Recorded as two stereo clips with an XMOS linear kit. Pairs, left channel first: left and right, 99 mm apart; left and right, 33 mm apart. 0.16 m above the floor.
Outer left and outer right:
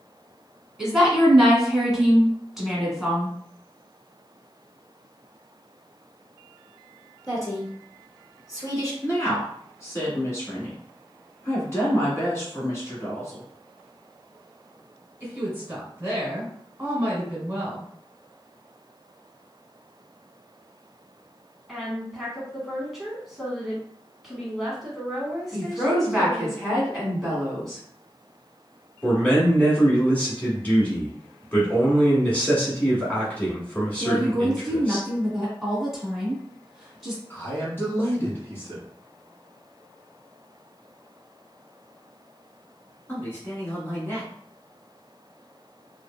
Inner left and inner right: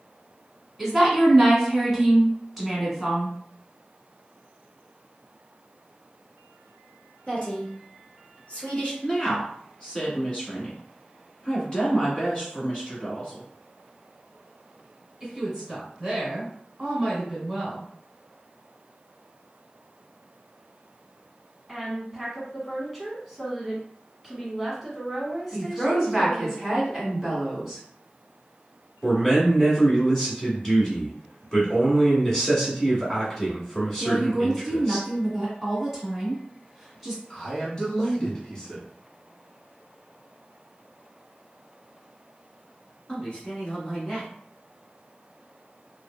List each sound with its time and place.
0.8 s a woman speaking: 5° right (ahead or behind), 1.2 m
7.3 s a woman speaking: 40° left (ahead or behind), 1.4 m
9.0 s a woman speaking: 30° left (ahead or behind), 1.7 m
15.2 s a woman speaking: 20° right (ahead or behind), 1.7 m
21.7 s a woman speaking: 5° right (ahead or behind), 1.1 m
25.5 s a woman speaking: centre (ahead or behind), 1.7 m
29.0 s a man speaking: 15° left (ahead or behind), 1.2 m
34.0 s a woman speaking: 5° right (ahead or behind), 1.4 m
37.3 s a man speaking: 25° left (ahead or behind), 1.1 m
43.1 s a man speaking: 25° left (ahead or behind), 1.4 m